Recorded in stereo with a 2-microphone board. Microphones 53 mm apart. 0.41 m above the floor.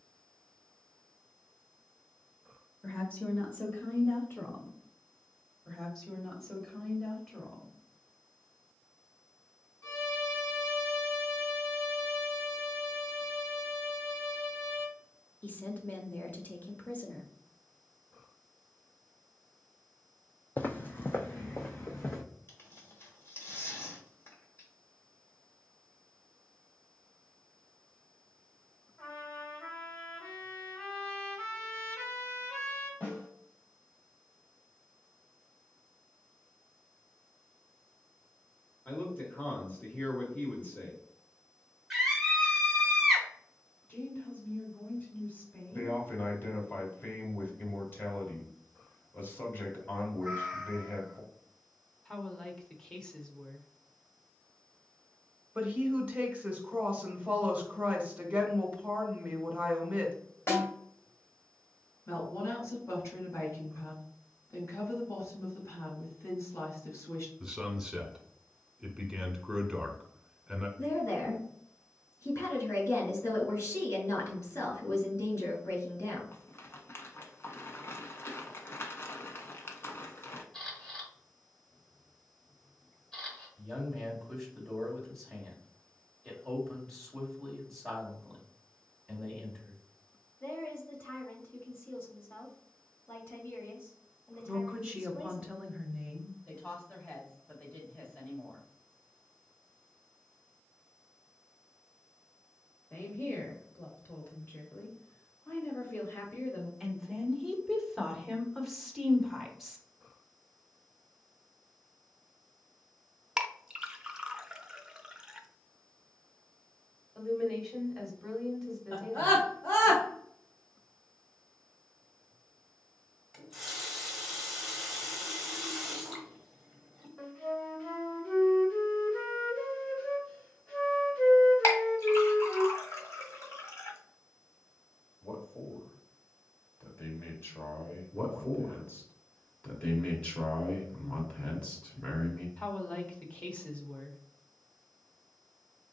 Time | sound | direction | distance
2.8 | a woman speaking | 20° left (ahead or behind) | 1.5 m
5.7 | a woman speaking | 10° left (ahead or behind) | 1.7 m
9.8 | a violin | 75° left (ahead or behind) | 2 m
15.4 | a woman speaking | 35° left (ahead or behind) | 0.9 m
20.6 | footsteps | 35° left (ahead or behind) | 0.5 m
22.5 | tearing paper | 50° left (ahead or behind) | 1.6 m
29.0 | a trumpet | 30° left (ahead or behind) | 2.5 m
33.0 | a snare drum | 35° left (ahead or behind) | 1.8 m
38.9 | a man speaking | 30° left (ahead or behind) | 1.2 m
41.9 | a scream | centre (ahead or behind) | 1.7 m
43.9 | a woman speaking | 30° left (ahead or behind) | 1.4 m
45.7 | a man speaking | 45° left (ahead or behind) | 1.5 m
50.2 | a cat meowing | 5° right (ahead or behind) | 1.0 m
52.0 | a woman speaking | 15° left (ahead or behind) | 0.9 m
55.5 | a woman speaking | 25° right (ahead or behind) | 1.1 m
60.5 | a snare drum | 55° left (ahead or behind) | 2 m
62.1 | a woman speaking | 65° left (ahead or behind) | 2.5 m
67.4 | a man speaking | 5° right (ahead or behind) | 1.1 m
70.8 | a woman speaking | 70° left (ahead or behind) | 2.5 m
76.3 | a rattle | 50° left (ahead or behind) | 0.9 m
80.5 | a camera shutter | 15° left (ahead or behind) | 1.7 m
83.6 | a man speaking | 15° left (ahead or behind) | 1.5 m
90.4 | a woman speaking | 50° left (ahead or behind) | 1.9 m
94.5 | a woman speaking | 10° right (ahead or behind) | 0.8 m
96.5 | a woman speaking | 25° left (ahead or behind) | 1.9 m
102.9 | a woman speaking | 40° left (ahead or behind) | 1.8 m
106.8 | a woman speaking | 5° right (ahead or behind) | 1.1 m
113.4 | a clink | 15° right (ahead or behind) | 0.6 m
117.2 | a woman speaking | 5° right (ahead or behind) | 1.6 m
118.9 | a scream | 30° left (ahead or behind) | 2 m
123.3 | a running tap | centre (ahead or behind) | 1.5 m
127.2 | a flute | 20° left (ahead or behind) | 1.3 m
131.6 | a clink | 70° left (ahead or behind) | 1.6 m
135.2 | a man speaking | 50° left (ahead or behind) | 1.4 m
138.1 | a man speaking | 25° left (ahead or behind) | 1.5 m
142.6 | a woman speaking | 25° left (ahead or behind) | 0.9 m